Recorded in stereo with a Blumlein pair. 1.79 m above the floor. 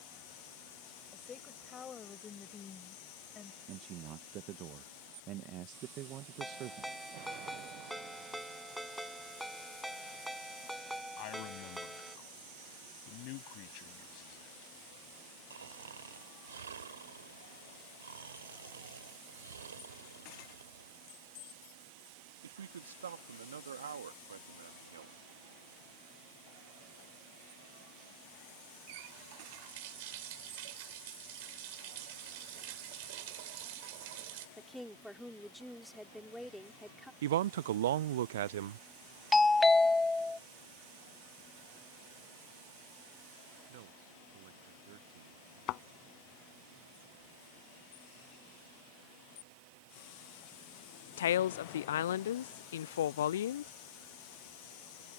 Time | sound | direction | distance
1.1 | a woman speaking | 20° left | ?
3.7 | a man speaking | 35° right | ?
6.4 | a ringtone | 5° right | ?
11.2 | a man speaking | 45° left | ?
15.5 | snoring | 65° right | ?
22.4 | a man speaking | 65° right | ?
28.9 | a running tap | 50° right | ?
34.6 | a woman speaking | straight ahead | ?
37.2 | a man speaking | 60° right | ?
39.3 | a doorbell | 5° left | ?
43.7 | a man speaking | 50° right | ?
45.7 | a thud | 35° left | ?
51.2 | a woman speaking | 60° left | ?